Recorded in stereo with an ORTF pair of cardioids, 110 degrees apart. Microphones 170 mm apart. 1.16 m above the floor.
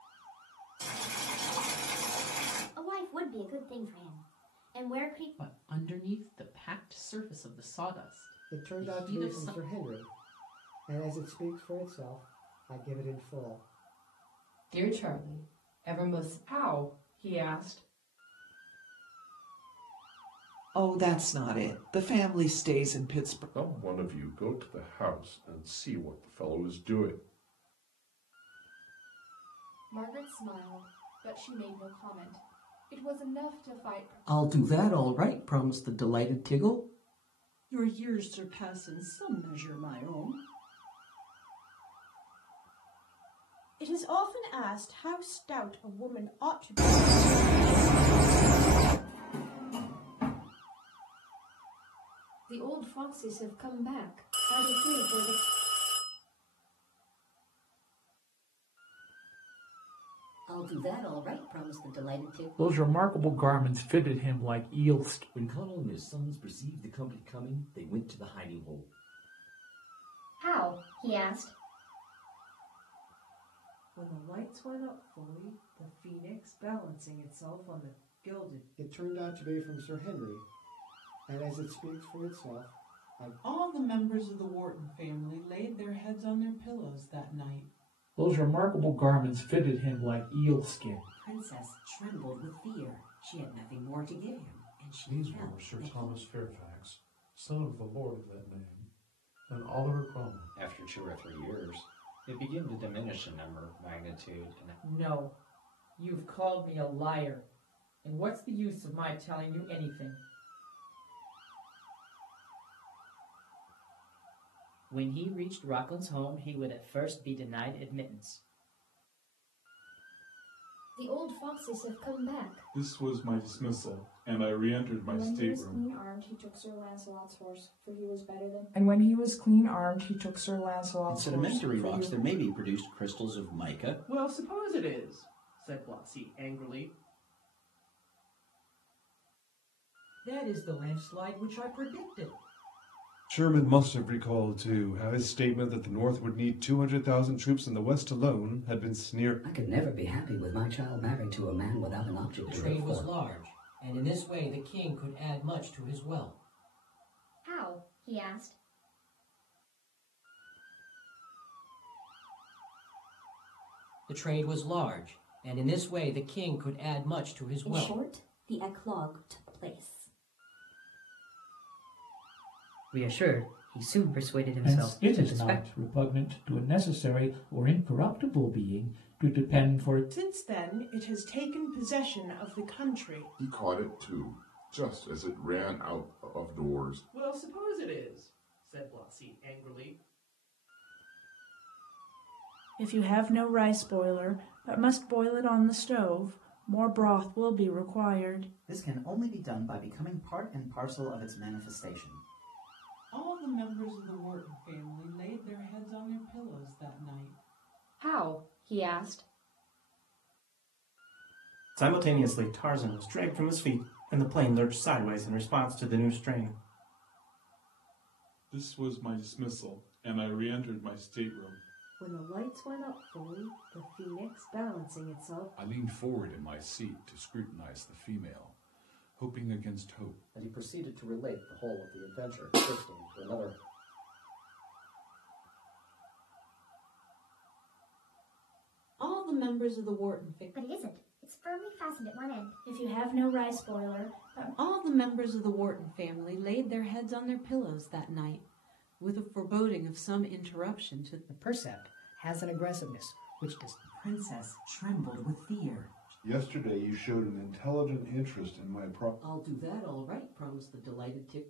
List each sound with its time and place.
0.8 s boiling: 60° right, 1.5 m
2.8 s a woman speaking: 25° right, 1.1 m
5.4 s a woman speaking: 10° left, 0.8 m
8.5 s a man speaking: 5° right, 0.6 m
14.7 s a woman speaking: 65° right, 1.6 m
16.5 s a woman speaking: 70° right, 1.6 m
20.8 s a woman speaking: 35° right, 0.6 m
23.6 s a man speaking: 60° right, 0.8 m
29.9 s a woman speaking: 65° right, 1.3 m
34.3 s a woman speaking: 15° left, 0.7 m
37.7 s a woman speaking: 55° right, 0.7 m
43.8 s a woman speaking: 25° left, 0.6 m
46.8 s a bird: 70° right, 1.7 m
49.0 s a drawer: 15° left, 0.8 m
52.5 s a woman speaking: 45° right, 1.1 m
54.3 s a phone ringing: 65° right, 1.6 m
60.5 s a woman speaking: 70° right, 1.1 m
62.6 s a man speaking: 10° right, 0.6 m
65.3 s a man speaking: 10° right, 0.7 m
70.4 s a woman speaking: 65° right, 1.5 m
74.0 s a woman speaking: 65° right, 0.9 m
78.8 s a man speaking: 45° right, 0.7 m
83.4 s a woman speaking: 65° right, 1.6 m
88.2 s a man speaking: 25° right, 0.9 m
91.1 s a woman speaking: 65° right, 1.7 m
95.1 s a man speaking: 55° right, 1.4 m
100.6 s a man speaking: 65° right, 1.1 m
104.8 s a woman speaking: 70° right, 0.8 m
114.9 s a man speaking: 50° right, 0.7 m
121.0 s a woman speaking: 30° right, 1.3 m
122.7 s a man speaking: 20° right, 0.9 m
125.1 s a woman speaking: 35° right, 1.0 m
128.8 s a woman speaking: 10° left, 0.7 m
131.1 s a man speaking: 35° right, 0.5 m
134.1 s a woman speaking: 5° right, 0.9 m
140.2 s a man speaking: 10° right, 1.3 m
143.3 s a man speaking: 40° left, 0.5 m
149.4 s a man speaking: 65° right, 1.1 m
152.5 s a man speaking: 55° right, 1.4 m
157.4 s a woman speaking: 55° right, 0.7 m
164.1 s a man speaking: straight ahead, 0.8 m
167.7 s a woman speaking: 25° right, 0.9 m
172.9 s a man speaking: 65° right, 0.7 m
174.6 s a man speaking: 30° left, 0.6 m
180.1 s a woman speaking: 50° right, 0.7 m
183.4 s a man speaking: 25° right, 0.8 m
187.1 s a woman speaking: 60° right, 1.3 m
192.8 s a woman speaking: 55° right, 0.5 m
198.7 s a man speaking: 15° right, 1.1 m
203.1 s a woman speaking: 65° right, 1.6 m
208.0 s a woman speaking: 25° right, 0.6 m
211.8 s a man speaking: 50° right, 0.8 m
218.5 s a man speaking: 35° right, 0.7 m
222.0 s a woman speaking: 15° right, 0.7 m
225.6 s a man speaking: 55° right, 0.6 m
230.3 s a man speaking: 20° right, 0.9 m
232.5 s a snare drum: 30° right, 0.8 m
239.0 s a woman speaking: 30° right, 1.1 m
240.6 s a woman speaking: 5° right, 1.4 m
242.7 s a woman speaking: 70° right, 1.5 m
244.6 s a woman speaking: 60° right, 0.6 m
251.3 s a man speaking: 65° left, 0.5 m
253.8 s a woman speaking: 15° right, 1.3 m
256.2 s a man speaking: 70° right, 1.2 m
259.2 s a woman speaking: 70° right, 0.8 m